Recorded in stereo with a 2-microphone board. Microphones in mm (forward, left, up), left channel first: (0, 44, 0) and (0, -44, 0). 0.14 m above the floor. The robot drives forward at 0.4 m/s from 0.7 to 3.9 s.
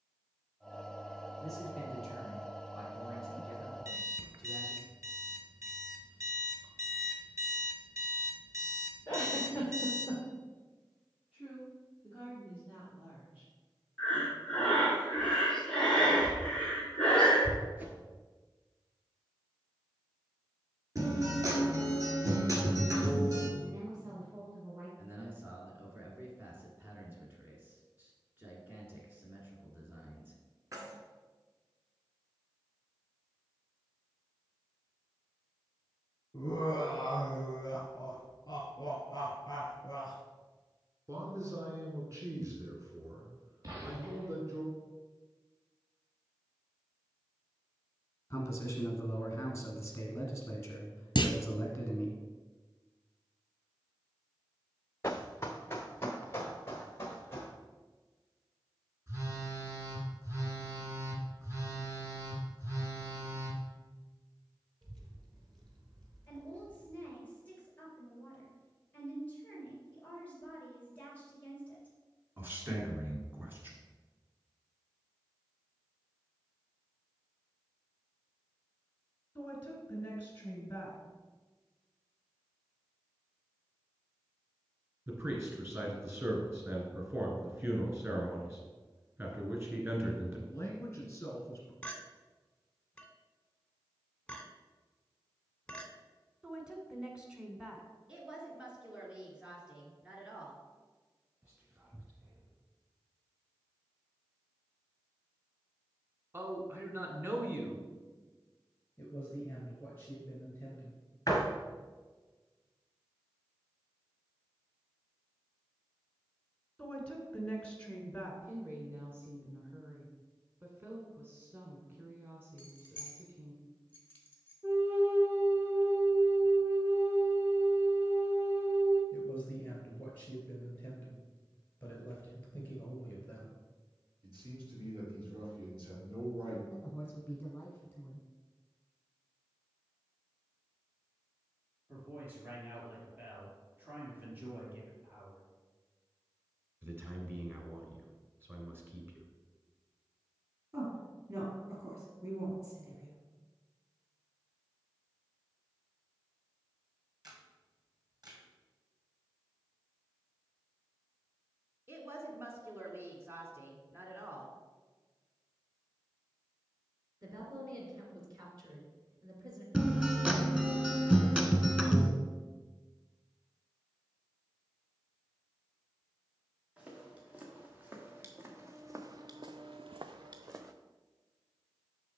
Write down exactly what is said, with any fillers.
This has been determined by orienting different points to ascertain. And then we saw the fold of a white. And then I saw that over every facet patterns were traced, gigantic symmetrical designs. Fond as I am of cheese, therefore, I hold that George composition of the lower house of the state legislature that was elected in the An old snag sticks up in the water, and in turning, the otter's body is dashed against it. Of staggering question. So I took the next train back. The priest recited the service and performed the funeral ceremonies, after which he entered into language itself was. So I took the next train back. It wasn't muscularly exhausting, not at all. Oh, I do not know you. It was the end of what she had been intending. So I took the next train back. Henry now seemed in a hurry, but Philip was stung with curiosity to ascertain. It was the end of what she had been intending, but it left him thinking only of them. It seems to me that these ruffians have no right. But the horse would be delightful to him. Her voice rang out like a bell. Triumph and joy gave it power. For the time being, I want you, so I must keep you. Oh, no, of course, we won't, said Dario. It wasn't muscularly exhausting, not at all. The Babylonian camp was captured, and the prisoners.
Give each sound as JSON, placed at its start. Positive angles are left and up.
{"t": 1.4, "sound": "a man speaking", "side_deg": 5, "distance_m": 3.0}
{"t": 3.9, "sound": "an alarm clock", "side_deg": -40, "distance_m": 1.0}
{"t": 9.1, "sound": "a giggle", "side_deg": 20, "distance_m": 2.0}
{"t": 11.3, "sound": "a woman speaking", "side_deg": -10, "distance_m": 3.5}
{"t": 14.0, "sound": "breathing", "side_deg": 10, "distance_m": 1.4}
{"t": 17.8, "sound": "a whoosh", "side_deg": -20, "distance_m": 1.0}
{"t": 20.9, "sound": "a guitar", "side_deg": -40, "distance_m": 2.0}
{"t": 23.6, "sound": "a woman speaking", "side_deg": -45, "distance_m": 2.0}
{"t": 25.0, "sound": "a man speaking", "side_deg": -25, "distance_m": 1.9}
{"t": 30.7, "sound": "keys jangling", "side_deg": -40, "distance_m": 1.2}
{"t": 36.3, "sound": "laughter", "side_deg": 50, "distance_m": 2.5}
{"t": 41.1, "sound": "a man speaking", "side_deg": -40, "distance_m": 1.4}
{"t": 43.6, "sound": "a gunshot", "side_deg": -40, "distance_m": 2.5}
{"t": 48.3, "sound": "a man speaking", "side_deg": 30, "distance_m": 1.7}
{"t": 51.1, "sound": "a clunk", "side_deg": 70, "distance_m": 0.6}
{"t": 55.0, "sound": "running footsteps", "side_deg": 35, "distance_m": 0.7}
{"t": 59.1, "sound": "a phone buzzing", "side_deg": -35, "distance_m": 2.5}
{"t": 64.8, "sound": "a child speaking", "side_deg": -55, "distance_m": 1.5}
{"t": 66.3, "sound": "a woman speaking", "side_deg": 20, "distance_m": 3.0}
{"t": 72.4, "sound": "a man speaking", "side_deg": -25, "distance_m": 1.6}
{"t": 79.3, "sound": "a woman speaking", "side_deg": 25, "distance_m": 1.9}
{"t": 85.1, "sound": "a man speaking", "side_deg": -30, "distance_m": 2.0}
{"t": 90.5, "sound": "a man speaking", "side_deg": 30, "distance_m": 1.9}
{"t": 91.8, "sound": "a clink", "side_deg": 15, "distance_m": 0.7}
{"t": 96.4, "sound": "a woman speaking", "side_deg": -10, "distance_m": 1.0}
{"t": 98.1, "sound": "a woman speaking", "side_deg": -10, "distance_m": 1.9}
{"t": 101.4, "sound": "whispering", "side_deg": -25, "distance_m": 1.8}
{"t": 106.3, "sound": "a man speaking", "side_deg": -30, "distance_m": 1.2}
{"t": 109.0, "sound": "a man speaking", "side_deg": 25, "distance_m": 2.0}
{"t": 111.3, "sound": "a door slam", "side_deg": 40, "distance_m": 1.3}
{"t": 116.8, "sound": "a woman speaking", "side_deg": 15, "distance_m": 1.4}
{"t": 118.4, "sound": "a woman speaking", "side_deg": -30, "distance_m": 1.1}
{"t": 122.6, "sound": "keys jangling", "side_deg": 25, "distance_m": 1.1}
{"t": 124.6, "sound": "a flute", "side_deg": -25, "distance_m": 1.0}
{"t": 129.1, "sound": "a man speaking", "side_deg": 20, "distance_m": 2.5}
{"t": 134.2, "sound": "a man speaking", "side_deg": -55, "distance_m": 3.0}
{"t": 136.7, "sound": "a woman speaking", "side_deg": 20, "distance_m": 1.3}
{"t": 141.9, "sound": "a man speaking", "side_deg": -20, "distance_m": 3.0}
{"t": 146.8, "sound": "a man speaking", "side_deg": -30, "distance_m": 1.3}
{"t": 150.7, "sound": "a woman speaking", "side_deg": -45, "distance_m": 2.5}
{"t": 157.2, "sound": "a camera shutter", "side_deg": -55, "distance_m": 1.8}
{"t": 161.9, "sound": "a woman speaking", "side_deg": -30, "distance_m": 1.3}
{"t": 167.2, "sound": "a woman speaking", "side_deg": -50, "distance_m": 2.0}
{"t": 169.7, "sound": "a guitar", "side_deg": -15, "distance_m": 1.0}
{"t": 176.8, "sound": "footsteps", "side_deg": -15, "distance_m": 2.5}